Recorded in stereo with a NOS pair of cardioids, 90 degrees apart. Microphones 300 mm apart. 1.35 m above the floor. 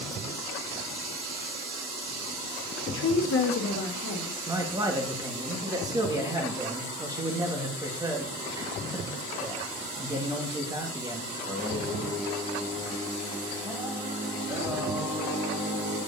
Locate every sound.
2.9 s a woman speaking: 40° left, 1.2 m; by 4.4 s 50° left, 2 m
4.5 s a man speaking: 15° right, 1.5 m
11.3 s singing: 10° right, 3 m